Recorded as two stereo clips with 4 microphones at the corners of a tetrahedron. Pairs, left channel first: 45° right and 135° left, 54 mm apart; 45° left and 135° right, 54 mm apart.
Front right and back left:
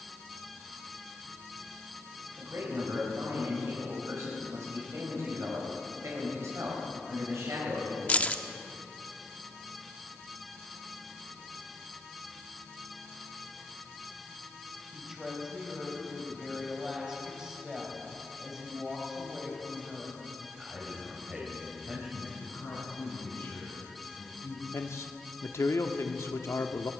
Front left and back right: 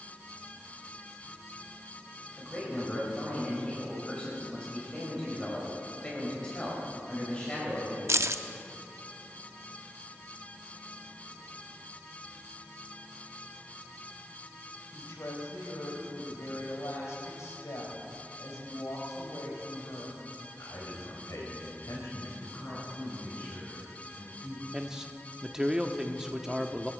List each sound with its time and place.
2.4 s a man speaking: 110° left, 4 m
8.1 s keys jangling: 110° right, 0.5 m
14.9 s a woman speaking: 55° left, 4 m
20.6 s a man speaking: 55° left, 4 m
22.4 s a man speaking: 10° right, 5.5 m
24.7 s a man speaking: 60° right, 1.0 m